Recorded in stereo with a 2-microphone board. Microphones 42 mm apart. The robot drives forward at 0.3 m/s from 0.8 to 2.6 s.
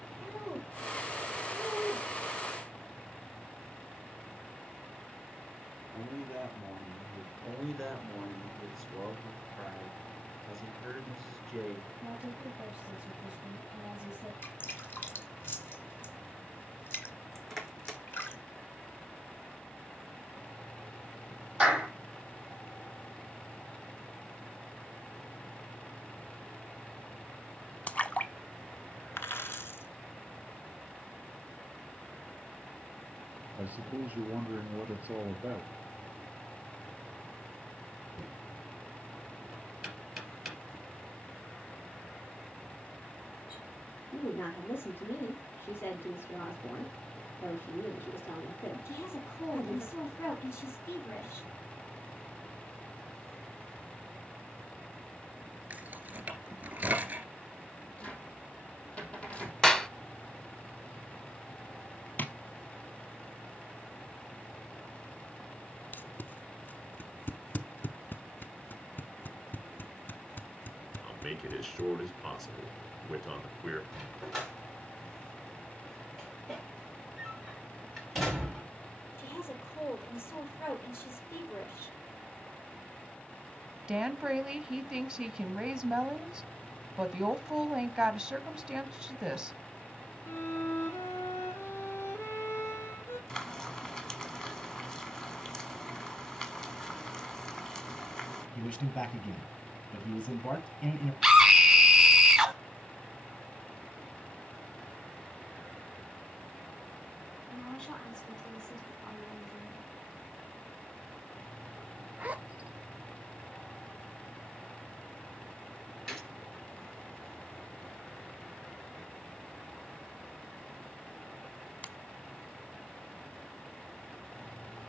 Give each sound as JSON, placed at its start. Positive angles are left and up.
{"t": 0.2, "sound": "a woman speaking", "side_deg": 5, "distance_m": 6.0}
{"t": 5.9, "sound": "a man speaking", "side_deg": 35, "distance_m": 4.0}
{"t": 7.4, "sound": "a man speaking", "side_deg": 0, "distance_m": 3.5}
{"t": 12.0, "sound": "a woman speaking", "side_deg": -25, "distance_m": 2.5}
{"t": 14.4, "sound": "dripping", "side_deg": 55, "distance_m": 2.0}
{"t": 17.4, "sound": "crushing", "side_deg": 5, "distance_m": 4.5}
{"t": 21.6, "sound": "a clap", "side_deg": -15, "distance_m": 5.0}
{"t": 27.9, "sound": "a splash", "side_deg": 30, "distance_m": 0.7}
{"t": 29.2, "sound": "a dropped coin", "side_deg": 70, "distance_m": 0.9}
{"t": 33.5, "sound": "a man speaking", "side_deg": -40, "distance_m": 3.0}
{"t": 38.2, "sound": "knocking", "side_deg": -5, "distance_m": 3.5}
{"t": 44.1, "sound": "a woman speaking", "side_deg": 65, "distance_m": 3.5}
{"t": 48.9, "sound": "a woman speaking", "side_deg": 75, "distance_m": 5.5}
{"t": 55.7, "sound": "keys jangling", "side_deg": -40, "distance_m": 2.0}
{"t": 58.0, "sound": "a cupboard door", "side_deg": 25, "distance_m": 4.0}
{"t": 59.6, "sound": "a clap", "side_deg": 15, "distance_m": 1.1}
{"t": 62.2, "sound": "tapping", "side_deg": 45, "distance_m": 1.2}
{"t": 65.9, "sound": "tape being pulled", "side_deg": 50, "distance_m": 0.7}
{"t": 71.0, "sound": "a man speaking", "side_deg": 0, "distance_m": 2.0}
{"t": 73.9, "sound": "a dog barking", "side_deg": 5, "distance_m": 6.0}
{"t": 79.2, "sound": "a woman speaking", "side_deg": 70, "distance_m": 4.0}
{"t": 83.9, "sound": "a woman speaking", "side_deg": -15, "distance_m": 1.0}
{"t": 90.3, "sound": "a violin", "side_deg": 80, "distance_m": 1.7}
{"t": 93.3, "sound": "frying", "side_deg": 10, "distance_m": 1.3}
{"t": 98.5, "sound": "a man speaking", "side_deg": 30, "distance_m": 1.6}
{"t": 101.2, "sound": "a scream", "side_deg": -15, "distance_m": 1.0}
{"t": 107.5, "sound": "a woman speaking", "side_deg": 15, "distance_m": 1.7}
{"t": 112.2, "sound": "a zipper", "side_deg": -35, "distance_m": 0.5}
{"t": 116.1, "sound": "a gunshot", "side_deg": 10, "distance_m": 3.0}
{"t": 121.8, "sound": "a finger snap", "side_deg": 35, "distance_m": 1.2}